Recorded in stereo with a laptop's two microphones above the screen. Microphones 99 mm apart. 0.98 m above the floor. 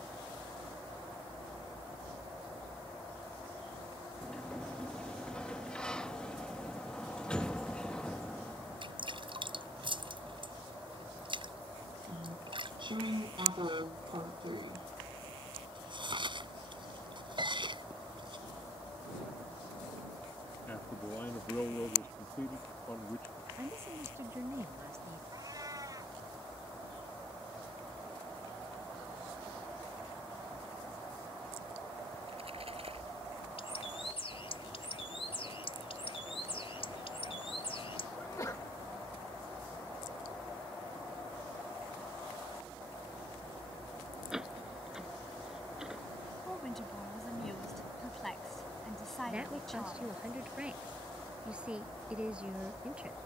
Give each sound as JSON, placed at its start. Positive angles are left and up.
{"t": 4.2, "sound": "a sliding door", "side_deg": 10}
{"t": 8.8, "sound": "dripping", "side_deg": -55}
{"t": 12.1, "sound": "chewing", "side_deg": -50}
{"t": 17.4, "sound": "a piano", "side_deg": -50}
{"t": 20.7, "sound": "a man speaking", "side_deg": 20}
{"t": 23.6, "sound": "a woman speaking", "side_deg": -25}
{"t": 25.3, "sound": "a cat meowing", "side_deg": -35}
{"t": 32.1, "sound": "a splash", "side_deg": -70}
{"t": 33.6, "sound": "a bird", "side_deg": 65}
{"t": 38.2, "sound": "a sneeze", "side_deg": 35}
{"t": 44.3, "sound": "a door slam", "side_deg": -5}
{"t": 46.5, "sound": "a woman speaking", "side_deg": 5}
{"t": 49.3, "sound": "a woman speaking", "side_deg": -10}